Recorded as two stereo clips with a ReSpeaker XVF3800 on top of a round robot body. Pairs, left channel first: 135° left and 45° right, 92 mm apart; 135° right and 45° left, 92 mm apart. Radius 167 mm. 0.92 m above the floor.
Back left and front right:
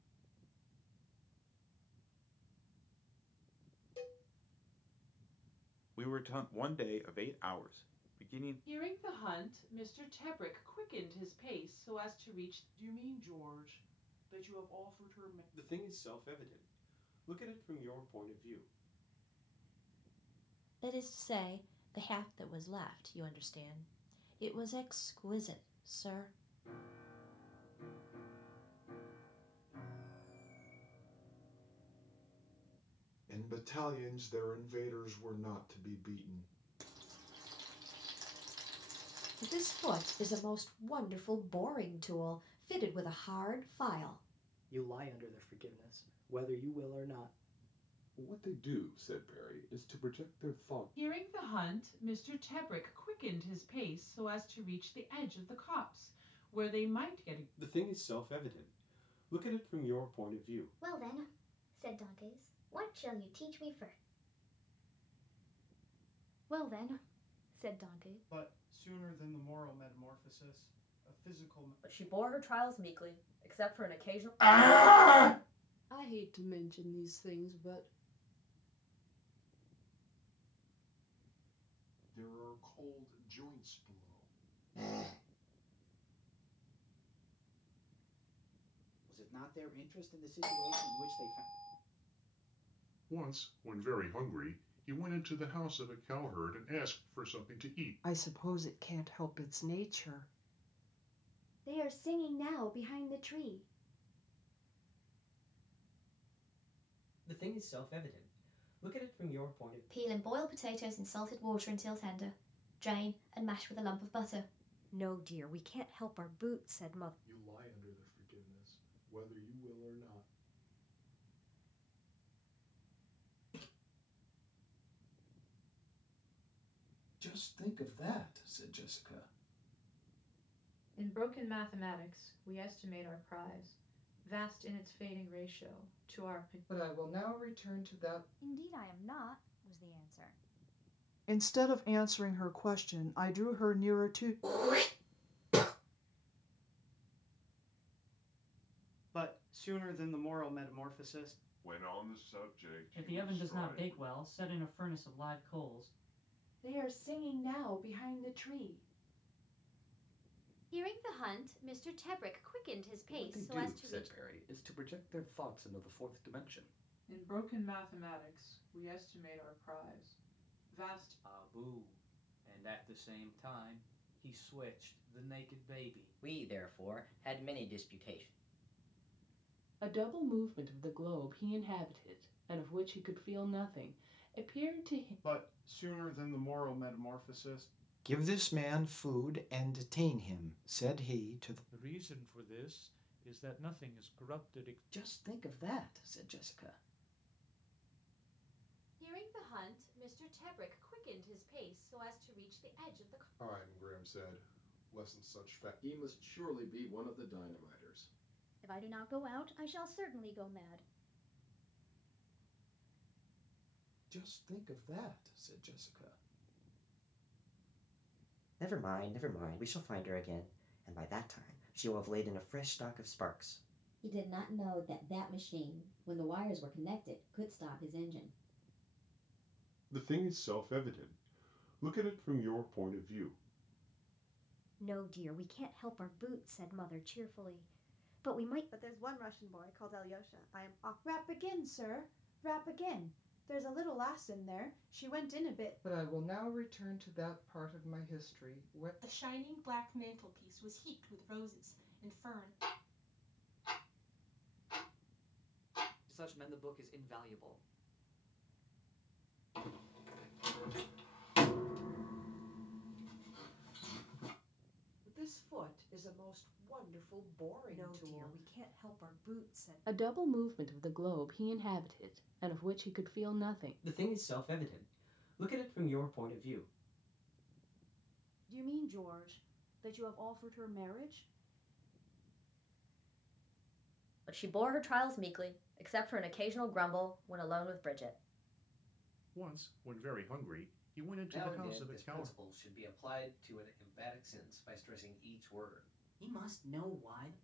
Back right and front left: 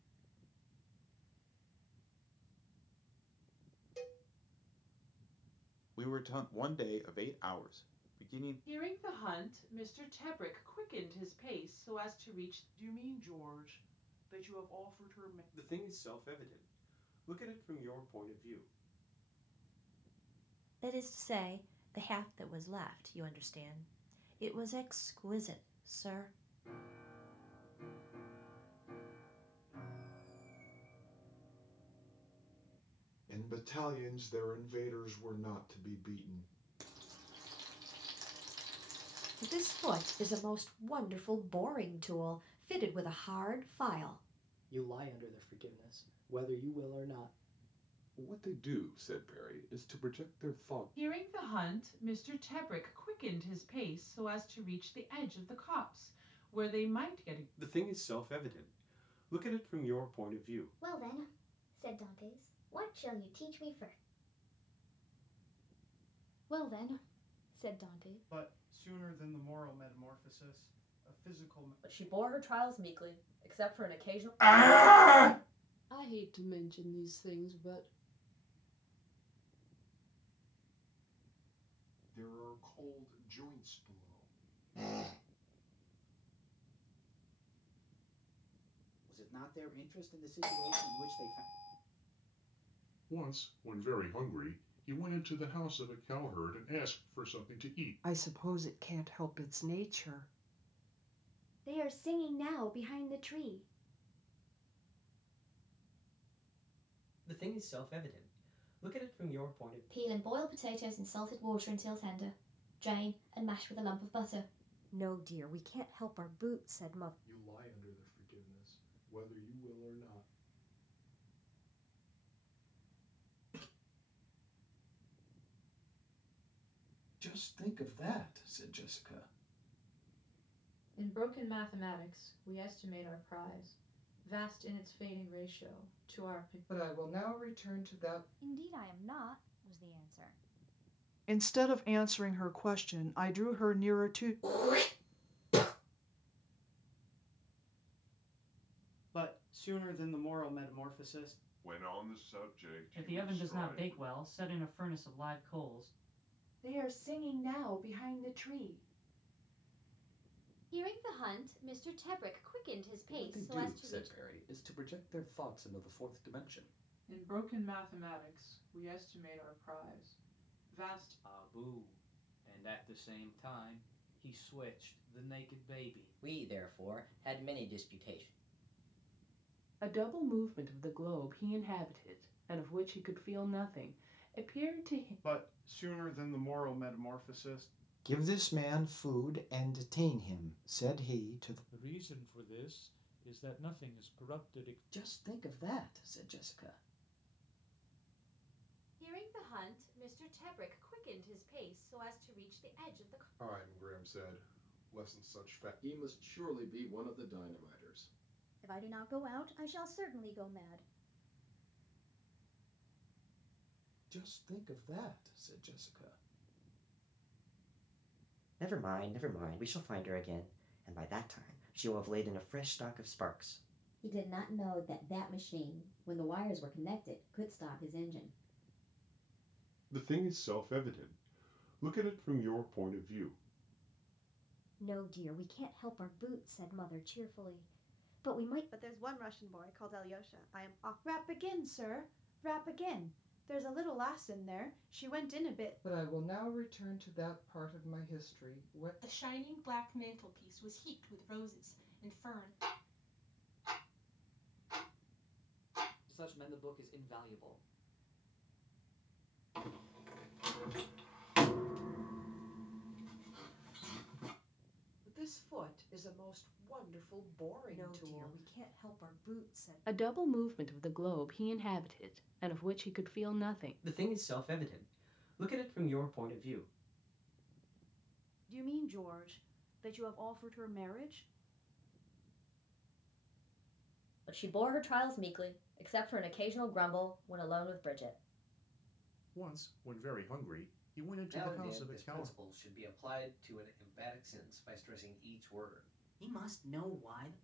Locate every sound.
4.0 s a cowbell: 135° left, 1.9 m
6.0 s a man speaking: 165° right, 0.6 m
8.7 s a woman speaking: 165° left, 1.4 m
12.8 s a woman speaking: 30° right, 1.2 m
15.5 s a man speaking: 165° left, 1.2 m
20.8 s a woman speaking: 105° left, 0.7 m
26.6 s a piano: 140° left, 1.5 m
33.3 s a man speaking: 170° right, 1.1 m
36.8 s frying: straight ahead, 0.8 m
39.4 s a woman speaking: 120° left, 1.0 m
44.7 s a man speaking: 15° left, 0.9 m
48.2 s a man speaking: 140° left, 1.3 m
51.0 s a woman speaking: 145° left, 1.9 m
57.6 s a man speaking: 145° left, 1.1 m
60.8 s a woman speaking: 130° right, 1.3 m
66.5 s a woman speaking: 115° right, 0.7 m
68.3 s a man speaking: 110° left, 2.0 m
71.8 s a woman speaking: 75° left, 1.3 m
74.4 s a shout: 170° left, 0.9 m
75.9 s a woman speaking: 170° right, 0.8 m
82.1 s a man speaking: 160° left, 2 m
84.8 s a squeak: 145° left, 0.8 m
89.1 s a man speaking: straight behind, 1.4 m
90.4 s a doorbell: 115° left, 1.0 m
93.1 s a man speaking: 130° right, 1.0 m
98.0 s a woman speaking: 95° left, 0.7 m
101.7 s a woman speaking: 125° left, 0.8 m
107.3 s a man speaking: 135° left, 1.8 m
109.9 s a woman speaking: 40° left, 1.1 m
114.9 s a woman speaking: 30° left, 0.6 m
117.2 s a man speaking: 90° right, 1.5 m
123.5 s a splash: 115° left, 0.8 m
127.2 s a man speaking: 155° left, 2 m
131.0 s a woman speaking: 155° right, 1.3 m
136.7 s a woman speaking: 165° left, 1.6 m
138.4 s a woman speaking: 85° left, 0.5 m
141.3 s a woman speaking: 145° left, 0.6 m
144.4 s throat clearing: 115° right, 0.9 m
149.1 s a man speaking: 145° right, 1.0 m
151.6 s a man speaking: 125° left, 1.3 m
152.9 s a man speaking: 120° left, 1.8 m
156.6 s a woman speaking: 100° left, 1.7 m
160.7 s a woman speaking: 35° left, 0.9 m
163.1 s a man speaking: 160° right, 1.1 m
167.1 s a woman speaking: 100° left, 2 m
171.2 s a man speaking: 95° right, 1.1 m
176.2 s a man speaking: 60° left, 1.2 m
179.8 s a woman speaking: 15° right, 0.8 m
185.2 s a man speaking: 155° left, 1.3 m
188.1 s a man speaking: 145° right, 0.7 m
191.7 s a man speaking: 125° right, 0.6 m
194.9 s a man speaking: 150° right, 1.1 m
199.0 s a woman speaking: 10° right, 1.3 m
203.4 s a man speaking: 115° left, 1.7 m
205.8 s a man speaking: 85° left, 1.5 m
208.6 s a woman speaking: 20° left, 0.8 m
214.1 s a man speaking: straight ahead, 1.0 m
218.6 s a man speaking: 110° left, 0.8 m
224.0 s a woman speaking: 70° right, 0.7 m
229.9 s a man speaking: straight ahead, 0.5 m
234.8 s a woman speaking: 145° right, 0.5 m
238.7 s a woman speaking: 150° left, 0.6 m
241.1 s a woman speaking: 125° left, 0.8 m
245.8 s a woman speaking: 145° right, 0.9 m
249.0 s a woman speaking: 90° right, 2.0 m
252.6 s ticking: 95° left, 1.2 m
256.1 s a man speaking: 140° right, 1.1 m
259.6 s a door slam: 125° left, 1.1 m
265.1 s a woman speaking: 30° right, 1.5 m
267.7 s a woman speaking: 95° right, 1.2 m
269.9 s a woman speaking: 55° right, 0.5 m
273.8 s a man speaking: 125° left, 1.6 m
278.5 s a woman speaking: 30° right, 0.6 m
284.3 s a woman speaking: 135° right, 0.7 m
289.4 s a man speaking: 110° right, 0.8 m
291.3 s a man speaking: 100° left, 1.9 m
296.2 s a man speaking: 40° right, 1.6 m